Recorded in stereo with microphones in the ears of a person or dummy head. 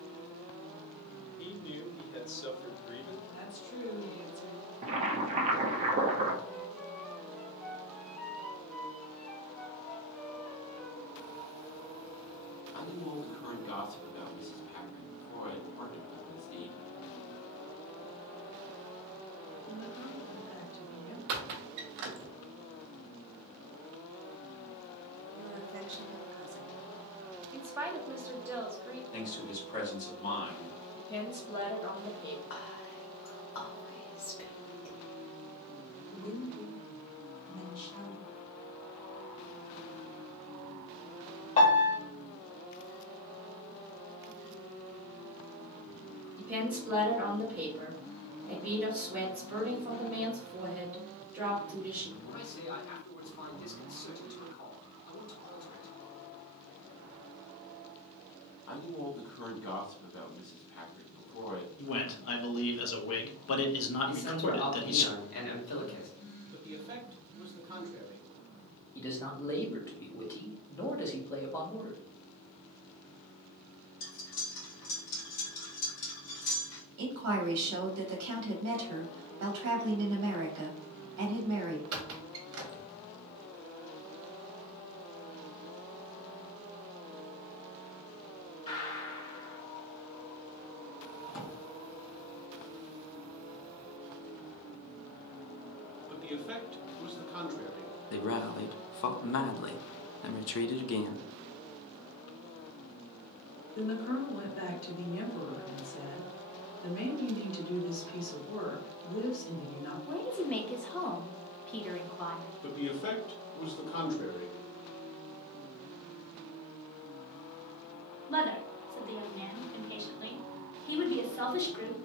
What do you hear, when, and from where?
1.4 s a man speaking: 60° left (ahead or behind), 1.2 m
3.2 s a woman speaking: 75° left (ahead or behind), 1.7 m
4.8 s boiling: 35° right (ahead or behind), 0.5 m
6.5 s a flute: 5° left (ahead or behind), 0.7 m
12.7 s a man speaking: 70° left (ahead or behind), 1.4 m
19.7 s a woman speaking: 15° left (ahead or behind), 1.6 m
21.3 s a squeak: 60° right (ahead or behind), 0.6 m
25.3 s a woman speaking: 50° right (ahead or behind), 0.6 m
27.5 s a woman speaking: 10° right (ahead or behind), 0.5 m
29.1 s a man speaking: 40° left (ahead or behind), 1.7 m
31.0 s a woman speaking: 20° left (ahead or behind), 0.8 m
32.5 s whispering: 70° left (ahead or behind), 1.0 m
36.1 s a woman speaking: 40° left (ahead or behind), 2.0 m
41.6 s a piano: 35° left (ahead or behind), 0.9 m
46.4 s a woman speaking: 10° right (ahead or behind), 1.1 m
52.2 s a man speaking: 75° left (ahead or behind), 1.6 m
58.7 s a man speaking: 75° left (ahead or behind), 0.9 m
61.8 s a man speaking: 75° left (ahead or behind), 0.8 m
64.1 s a man speaking: 50° left (ahead or behind), 2.0 m
66.5 s a man speaking: 30° right (ahead or behind), 1.6 m
69.0 s a man speaking: 15° left (ahead or behind), 1.2 m
74.0 s cutlery clinking: 65° left (ahead or behind), 1.5 m
77.0 s a woman speaking: 80° right, 0.9 m
81.9 s a squeak: 70° right (ahead or behind), 1.0 m
88.7 s a gunshot: 35° left (ahead or behind), 1.9 m
91.3 s a drawer: 50° left (ahead or behind), 1.3 m
96.1 s a man speaking: 5° right (ahead or behind), 0.8 m
98.1 s a man speaking: 65° left (ahead or behind), 0.5 m
103.8 s a woman speaking: 70° left (ahead or behind), 1.8 m
110.1 s a woman speaking: 10° left (ahead or behind), 0.8 m
112.6 s a man speaking: 75° left (ahead or behind), 0.9 m
118.3 s a woman speaking: 15° left (ahead or behind), 1.3 m